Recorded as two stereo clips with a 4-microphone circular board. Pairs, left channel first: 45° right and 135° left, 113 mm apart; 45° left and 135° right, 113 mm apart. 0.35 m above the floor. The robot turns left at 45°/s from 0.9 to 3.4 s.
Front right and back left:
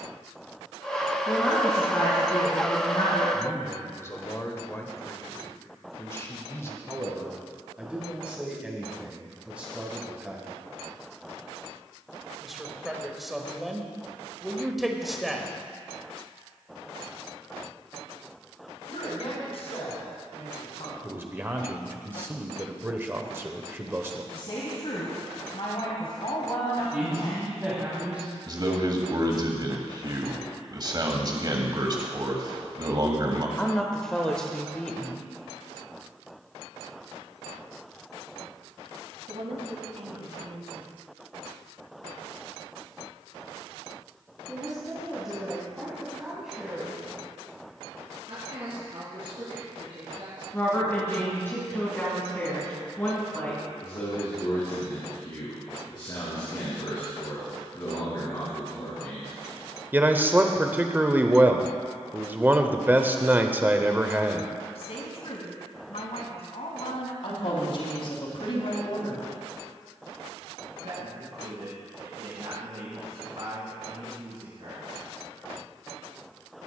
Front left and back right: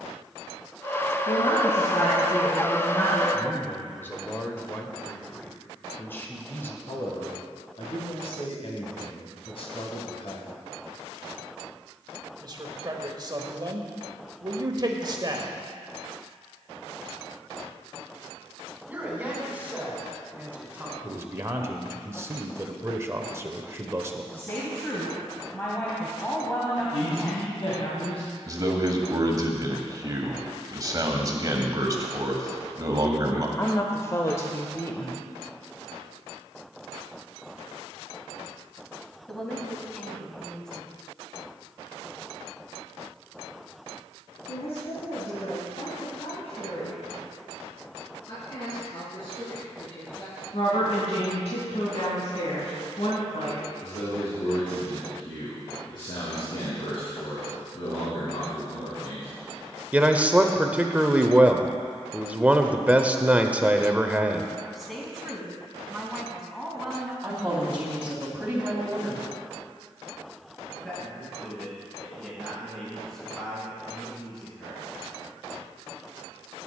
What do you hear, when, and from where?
1.3 s a woman speaking: 65° left, 3 m; by 3.2 s 25° right, 3 m
3.3 s a man speaking: 5° right, 1.5 m
6.8 s a man speaking: 55° left, 3 m
12.4 s a man speaking: 140° right, 1.4 m
18.9 s a man speaking: 60° right, 3 m
21.0 s a man speaking: 175° right, 0.9 m
24.3 s a woman speaking: 25° right, 1.9 m
26.9 s a man speaking: 65° left, 2.5 m
28.5 s a man speaking: 175° left, 1.9 m
33.6 s a woman speaking: 30° left, 0.9 m
39.3 s a woman speaking: 130° left, 1.8 m
44.5 s a woman speaking: 50° left, 2.5 m
48.3 s a man speaking: 95° left, 3.5 m
50.5 s a woman speaking: 25° left, 4.5 m
53.8 s a man speaking: straight ahead, 4.5 m
59.9 s a man speaking: 170° left, 0.8 m
64.8 s a woman speaking: 45° right, 3 m
67.2 s a woman speaking: 55° right, 2.5 m
70.8 s a man speaking: 130° left, 5 m